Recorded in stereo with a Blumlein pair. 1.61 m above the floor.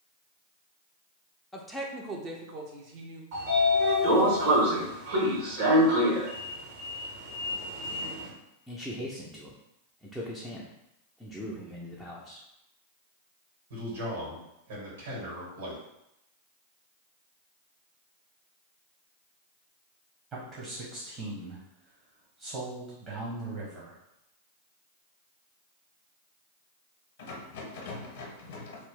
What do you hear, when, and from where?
1.5 s a woman speaking: 10° left, 0.6 m; by 3.2 s 50° right, 1.2 m
3.3 s a sliding door: 50° right, 1.3 m
8.7 s a man speaking: straight ahead, 0.6 m
13.7 s a man speaking: 60° right, 2.0 m
20.3 s a man speaking: 25° right, 1.1 m
27.2 s a rattle: 55° left, 0.9 m